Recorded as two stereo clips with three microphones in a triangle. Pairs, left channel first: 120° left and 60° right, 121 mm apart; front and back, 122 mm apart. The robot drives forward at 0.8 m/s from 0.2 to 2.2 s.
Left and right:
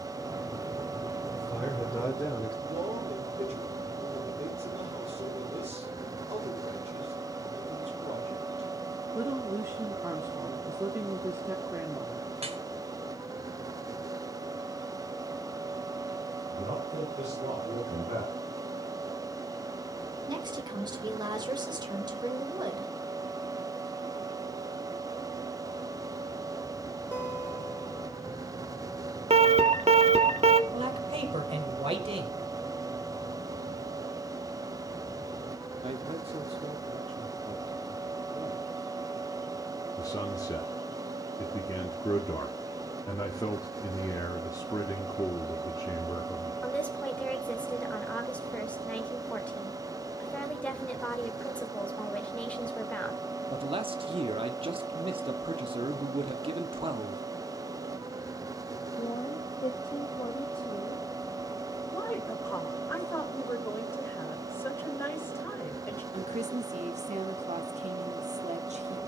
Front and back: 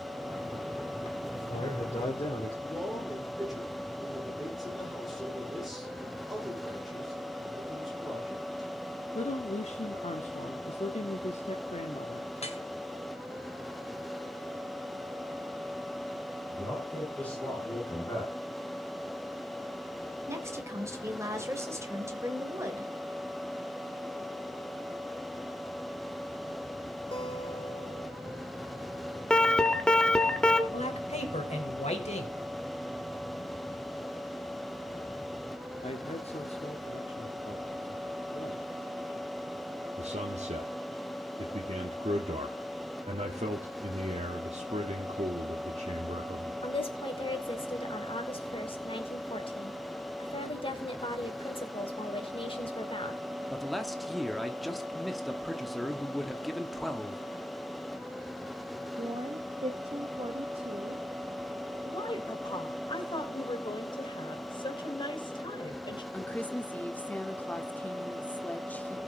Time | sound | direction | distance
1.3 | a man speaking | 30° left | 3 m
2.6 | a man speaking | 90° right | 9 m
9.2 | a woman speaking | 5° left | 1.4 m
12.3 | dripping | 30° right | 2 m
16.5 | a man speaking | 80° right | 8 m
20.3 | a woman speaking | 115° right | 3 m
27.1 | a guitar | 40° left | 4 m
29.3 | an alarm | 85° right | 1.4 m
30.7 | a man speaking | 25° right | 3.5 m
35.8 | a man speaking | 30° right | 1.3 m
40.0 | a man speaking | 175° left | 1.5 m
46.6 | a woman speaking | 40° left | 2.5 m
53.5 | a man speaking | 90° right | 1.7 m
59.0 | a woman speaking | 155° left | 1.0 m
61.8 | a woman speaking | 50° left | 2.5 m
66.1 | a woman speaking | 75° right | 1.4 m